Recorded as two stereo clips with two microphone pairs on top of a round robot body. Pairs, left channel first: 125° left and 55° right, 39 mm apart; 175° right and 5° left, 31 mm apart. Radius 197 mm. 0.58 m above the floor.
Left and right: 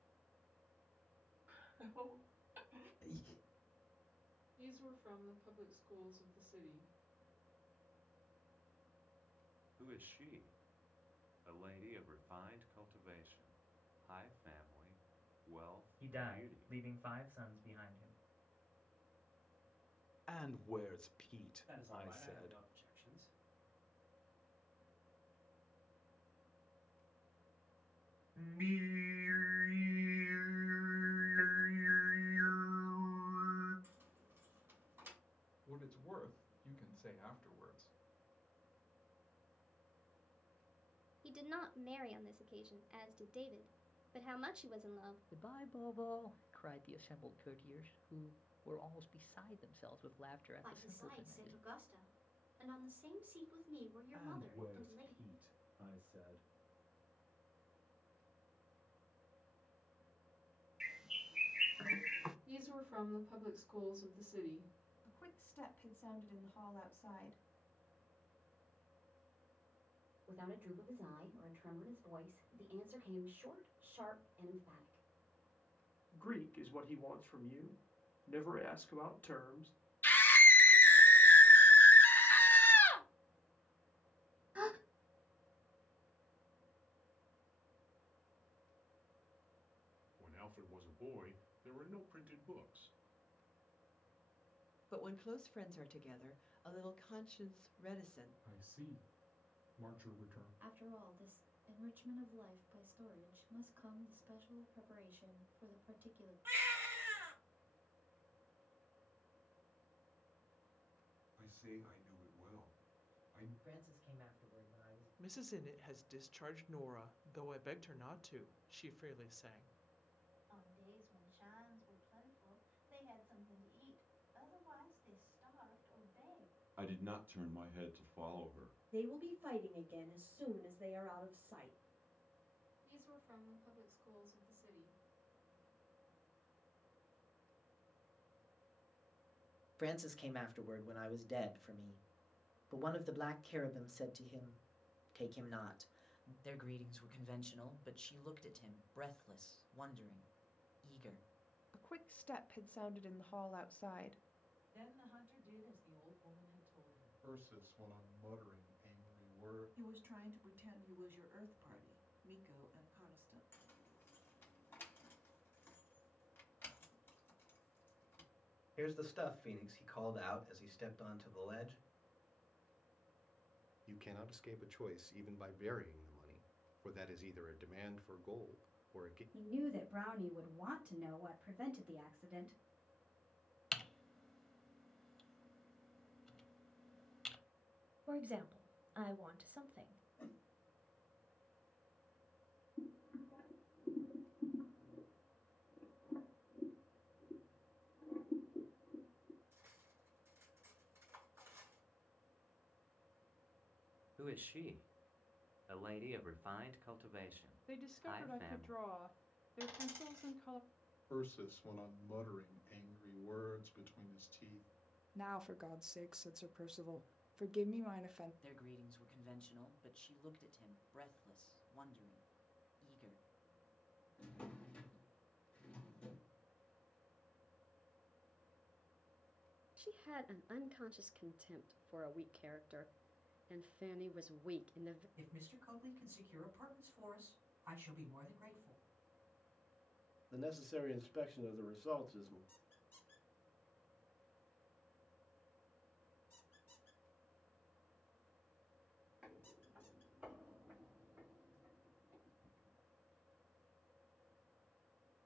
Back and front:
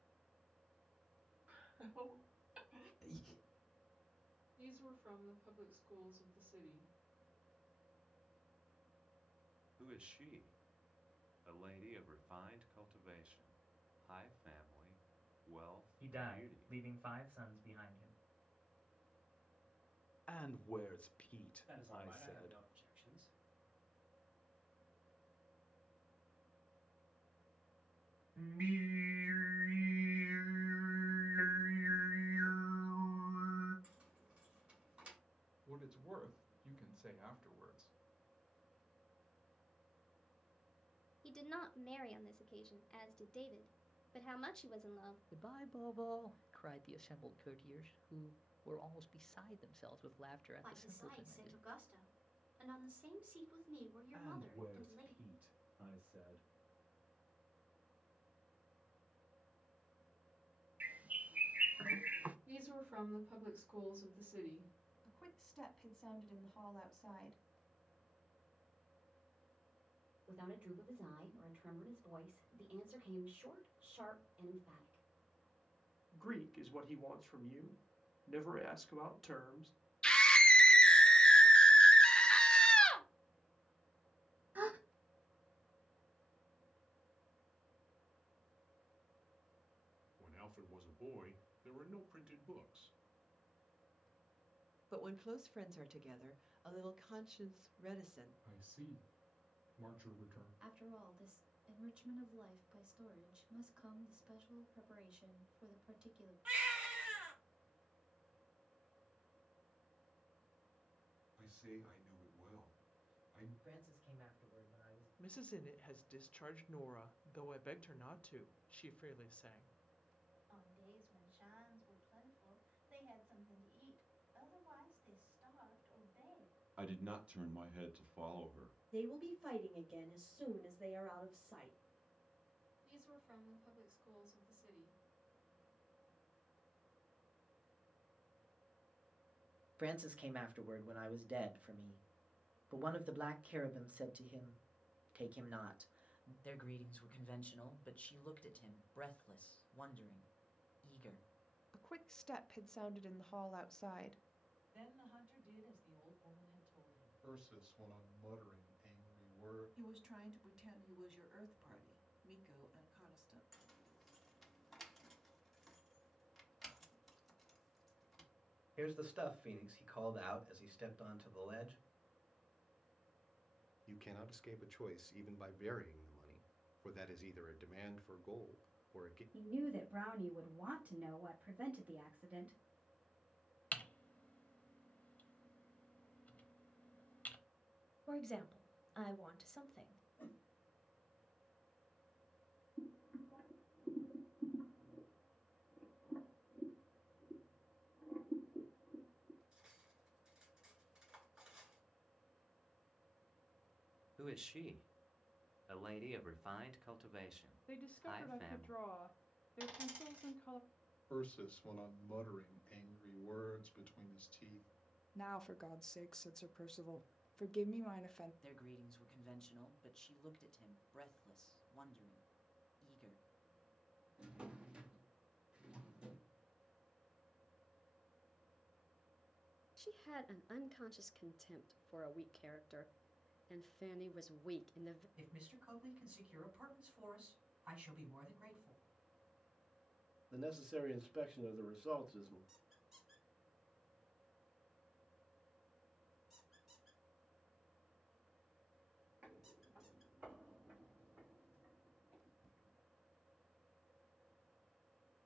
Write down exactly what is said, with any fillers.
These were from the public schools of the city. Who is she? A lady of refined cultivation, high family, wealth, He died, beauty. leaving five sons behind him. And where's Pete? That is all I right. said. I have no objections. What it's worth, you can say afterwards. He did not marry on this occasion, as did David, but how much he was in love. "Goodbye, Bobo," cried the assembled courtiers, who were almost beside themselves with laughter at By the simpleton. Saint Augusta, and on the same seat with me were your and mother where's and Lady Pete? I said. These were from the public schools of the city. A quick step had sounded in the hall outside. Without a droop of his eye or a tremor in his voice, the answer came short, sharp, and emphatic. Greek is what he wants from you. Never ask about terms. When Alfred was a boy, there were no printed books. But when close friends are together, a little conscience reticent. I see. Marcher returned. After all, this enrichment of life by storage must come the special preparation for the particular. I say I knew it well. I... Francis came afterward when I was... Missus Innet has discharged Nora, though I begged her not to, she fairly sang. On days when shans were plentiful, they had something to eat. Otherwise, they starved or begged. I did not turn my head to follow her. They will be fighting again as soon as they are out of sight. These were from the public schools of the city. Francis came afterward when I was dead for me. But one of the black cherubim said to him, "Take him not." Their greetings were conventional, but she looked at him, breathless, wondering, eager. A quick step had sounded in the hall outside. Then the hunter did as the old woman had told him. Ursus went on muttering angry words. He was trying to pretend he was your Earth party, Miko and Coniston. "Here's the stuff, Phoenix," he called out as he stepped onto the ledge. You cannot escape a choice even by varying the money, for that is either a demand for gold or a... He knew that Brownie would want to know what prevented the accident. For example, I want something. Who is she? A lady of refined cultivation. They discovered I could draw. Their pencils and color... Ursus went on muttering angry words between his teeth. "Now, for God's sake," said Sir Percival, "forgive me mine offence." Their greetings were conventional, but she looked at him, breathless, wondering, eager. She had an unconscious contempt for a weak character, and Fanny was weak in the... If Mister Copley can secure apartments for us, I shall be more than grateful. The necessary inspection of the results is...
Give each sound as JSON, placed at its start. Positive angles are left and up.
{"t": 1.5, "sound": "laughter", "azimuth_deg": -10, "distance_m": 2.0}
{"t": 3.0, "sound": "breathing", "azimuth_deg": 100, "distance_m": 1.2}
{"t": 4.6, "sound": "a woman speaking", "azimuth_deg": -15, "distance_m": 2.0}
{"t": 9.8, "sound": "a man speaking", "azimuth_deg": -35, "distance_m": 0.8}
{"t": 16.0, "sound": "a man speaking", "azimuth_deg": -20, "distance_m": 2.5}
{"t": 20.3, "sound": "a man speaking", "azimuth_deg": 180, "distance_m": 0.8}
{"t": 21.7, "sound": "a man speaking", "azimuth_deg": -40, "distance_m": 2.5}
{"t": 28.4, "sound": "singing", "azimuth_deg": -15, "distance_m": 1.1}
{"t": 33.8, "sound": "keys jangling", "azimuth_deg": -35, "distance_m": 2.5}
{"t": 35.7, "sound": "a man speaking", "azimuth_deg": 65, "distance_m": 1.4}
{"t": 41.2, "sound": "a woman speaking", "azimuth_deg": -110, "distance_m": 0.7}
{"t": 45.3, "sound": "a man speaking", "azimuth_deg": 120, "distance_m": 0.6}
{"t": 50.6, "sound": "a woman speaking", "azimuth_deg": -15, "distance_m": 2.5}
{"t": 54.1, "sound": "a man speaking", "azimuth_deg": -10, "distance_m": 1.3}
{"t": 60.8, "sound": "a bird", "azimuth_deg": 15, "distance_m": 0.5}
{"t": 62.5, "sound": "a woman speaking", "azimuth_deg": -5, "distance_m": 1.8}
{"t": 65.0, "sound": "a woman speaking", "azimuth_deg": 105, "distance_m": 2.0}
{"t": 70.3, "sound": "a woman speaking", "azimuth_deg": -20, "distance_m": 2.5}
{"t": 76.1, "sound": "a man speaking", "azimuth_deg": 95, "distance_m": 1.4}
{"t": 80.0, "sound": "a scream", "azimuth_deg": 130, "distance_m": 0.9}
{"t": 84.5, "sound": "a gasp", "azimuth_deg": -5, "distance_m": 0.9}
{"t": 90.2, "sound": "a man speaking", "azimuth_deg": -40, "distance_m": 1.5}
{"t": 94.9, "sound": "a woman speaking", "azimuth_deg": 65, "distance_m": 0.9}
{"t": 98.4, "sound": "a man speaking", "azimuth_deg": -10, "distance_m": 3.0}
{"t": 100.6, "sound": "a woman speaking", "azimuth_deg": -40, "distance_m": 1.7}
{"t": 106.5, "sound": "a baby crying", "azimuth_deg": -35, "distance_m": 1.9}
{"t": 111.4, "sound": "a man speaking", "azimuth_deg": -40, "distance_m": 2.5}
{"t": 113.6, "sound": "a man speaking", "azimuth_deg": -5, "distance_m": 1.9}
{"t": 115.2, "sound": "a woman speaking", "azimuth_deg": -150, "distance_m": 0.7}
{"t": 120.5, "sound": "a woman speaking", "azimuth_deg": -15, "distance_m": 3.0}
{"t": 126.8, "sound": "a man speaking", "azimuth_deg": -30, "distance_m": 1.1}
{"t": 128.9, "sound": "a woman speaking", "azimuth_deg": -50, "distance_m": 1.5}
{"t": 132.8, "sound": "a woman speaking", "azimuth_deg": -45, "distance_m": 2.5}
{"t": 139.8, "sound": "a man speaking", "azimuth_deg": 35, "distance_m": 1.0}
{"t": 146.4, "sound": "a man speaking", "azimuth_deg": -175, "distance_m": 0.9}
{"t": 151.7, "sound": "a woman speaking", "azimuth_deg": 125, "distance_m": 0.7}
{"t": 154.7, "sound": "a woman speaking", "azimuth_deg": -20, "distance_m": 3.0}
{"t": 157.2, "sound": "a man speaking", "azimuth_deg": -45, "distance_m": 1.9}
{"t": 159.8, "sound": "a woman speaking", "azimuth_deg": -55, "distance_m": 1.6}
{"t": 163.5, "sound": "keys jangling", "azimuth_deg": 100, "distance_m": 1.2}
{"t": 168.8, "sound": "a man speaking", "azimuth_deg": 50, "distance_m": 1.3}
{"t": 173.9, "sound": "a man speaking", "azimuth_deg": -105, "distance_m": 0.9}
{"t": 179.3, "sound": "a woman speaking", "azimuth_deg": -10, "distance_m": 1.3}
{"t": 183.7, "sound": "typing on a keyboard", "azimuth_deg": -160, "distance_m": 0.9}
{"t": 188.1, "sound": "a woman speaking", "azimuth_deg": -95, "distance_m": 0.9}
{"t": 190.2, "sound": "a whoosh", "azimuth_deg": 165, "distance_m": 1.0}
{"t": 192.8, "sound": "boiling", "azimuth_deg": 100, "distance_m": 1.5}
{"t": 199.5, "sound": "cutlery clinking", "azimuth_deg": -55, "distance_m": 2.0}
{"t": 204.2, "sound": "a man speaking", "azimuth_deg": -55, "distance_m": 0.8}
{"t": 207.7, "sound": "a woman speaking", "azimuth_deg": -165, "distance_m": 0.7}
{"t": 209.6, "sound": "a dropped coin", "azimuth_deg": -30, "distance_m": 2.0}
{"t": 211.1, "sound": "a man speaking", "azimuth_deg": 140, "distance_m": 1.1}
{"t": 215.2, "sound": "a woman speaking", "azimuth_deg": -115, "distance_m": 0.7}
{"t": 218.4, "sound": "a man speaking", "azimuth_deg": 135, "distance_m": 1.0}
{"t": 224.2, "sound": "a drawer", "azimuth_deg": 60, "distance_m": 0.8}
{"t": 229.8, "sound": "a woman speaking", "azimuth_deg": -95, "distance_m": 0.6}
{"t": 235.2, "sound": "a man speaking", "azimuth_deg": -40, "distance_m": 2.5}
{"t": 240.3, "sound": "a man speaking", "azimuth_deg": 35, "distance_m": 1.4}
{"t": 242.5, "sound": "a squeak", "azimuth_deg": 85, "distance_m": 1.0}
{"t": 249.2, "sound": "footsteps", "azimuth_deg": 25, "distance_m": 0.7}